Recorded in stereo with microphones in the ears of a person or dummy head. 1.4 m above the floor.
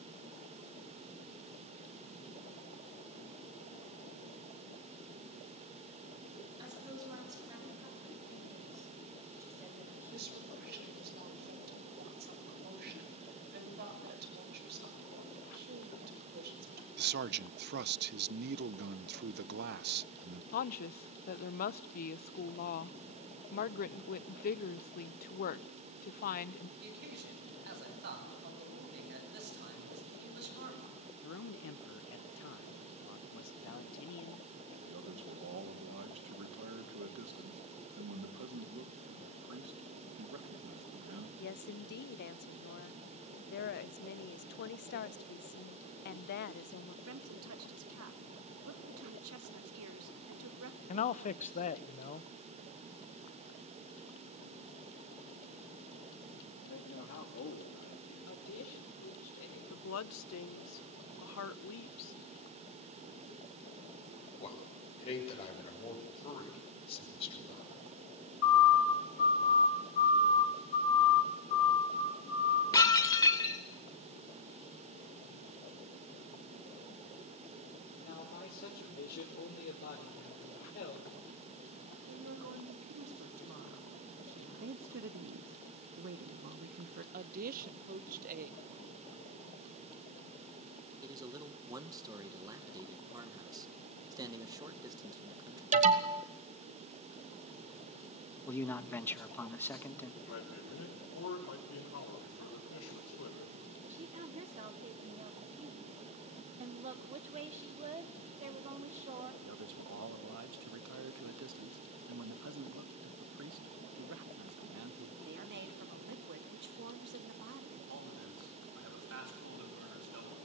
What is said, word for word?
I suppose one's planning properly, yes. She said that this reflection was not affected without some commotion, and without that tumultuous uproar peculiar to collisions between... The sergeant thrust his needle gun through the glass. And the... Conscious that there must be a school law, Margaret went vigorously to work to find... The occasion, as I thought, of the moving at this time was the English March. The Roman emperor at the time was Valentinian. The others were all obliged to retire to a distance, and when the peasant looked at the priest, he recognized the man. Yes, indeed, answered Nora. There are as many as twenty stars to be seen, and that is almost... Remington touched his cap, looked between the chestnut's ears, and took breath... And I'll fix that, you know. The blood stings, the heart leaps. Well, it ain't that I'm in a mortal hurry, said Mister Brown. Now, my sense of vision only a body can held. We are going to Kingsford tomorrow. They had stood at ease, waiting while we conferred. A dish of poached egg. It is a little one-story dilapidated farmhouse, standing a short distance from the country. Will you not venture upon a second? And... It might be a minute, or it might be an hour before the fish would slither. She found herself facing out the sea. And look which way she would, there was only shore. The others were all obliged to retire to a distance, and when the peasant looked at the priest, he recognized the man who... They are made from a liquid which forms in the body. All it is, I have a fast hold of Bernard's double.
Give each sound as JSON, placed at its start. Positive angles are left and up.
{"t": 6.6, "sound": "a woman speaking", "side_deg": -25, "distance_m": 8.5}
{"t": 10.1, "sound": "a woman speaking", "side_deg": -55, "distance_m": 6.5}
{"t": 17.0, "sound": "a man speaking", "side_deg": -55, "distance_m": 0.7}
{"t": 20.5, "sound": "a woman speaking", "side_deg": 50, "distance_m": 1.0}
{"t": 26.8, "sound": "a man speaking", "side_deg": -60, "distance_m": 8.5}
{"t": 31.2, "sound": "a man speaking", "side_deg": 70, "distance_m": 0.9}
{"t": 34.9, "sound": "a man speaking", "side_deg": -70, "distance_m": 2.0}
{"t": 41.4, "sound": "a woman speaking", "side_deg": 55, "distance_m": 0.8}
{"t": 47.0, "sound": "a woman speaking", "side_deg": -80, "distance_m": 1.9}
{"t": 50.9, "sound": "a man speaking", "side_deg": 40, "distance_m": 1.0}
{"t": 56.6, "sound": "a man speaking", "side_deg": 70, "distance_m": 2.5}
{"t": 58.3, "sound": "a woman speaking", "side_deg": 75, "distance_m": 5.5}
{"t": 59.7, "sound": "a woman speaking", "side_deg": 75, "distance_m": 1.2}
{"t": 64.4, "sound": "a man speaking", "side_deg": 30, "distance_m": 8.0}
{"t": 68.4, "sound": "a siren", "side_deg": 55, "distance_m": 2.5}
{"t": 72.7, "sound": "dishes clattering", "side_deg": 25, "distance_m": 1.8}
{"t": 78.0, "sound": "a man speaking", "side_deg": 50, "distance_m": 3.5}
{"t": 82.1, "sound": "a woman speaking", "side_deg": -85, "distance_m": 3.0}
{"t": 84.6, "sound": "a woman speaking", "side_deg": -45, "distance_m": 0.9}
{"t": 87.1, "sound": "a woman speaking", "side_deg": -45, "distance_m": 0.7}
{"t": 91.0, "sound": "a man speaking", "side_deg": -20, "distance_m": 1.6}
{"t": 95.7, "sound": "an alarm", "side_deg": -35, "distance_m": 2.5}
{"t": 98.5, "sound": "a man speaking", "side_deg": 15, "distance_m": 1.2}
{"t": 100.2, "sound": "a man speaking", "side_deg": 85, "distance_m": 5.0}
{"t": 103.8, "sound": "a woman speaking", "side_deg": -35, "distance_m": 1.0}
{"t": 109.4, "sound": "a man speaking", "side_deg": -75, "distance_m": 1.3}
{"t": 115.2, "sound": "a woman speaking", "side_deg": -55, "distance_m": 2.0}
{"t": 117.9, "sound": "a man speaking", "side_deg": -85, "distance_m": 8.0}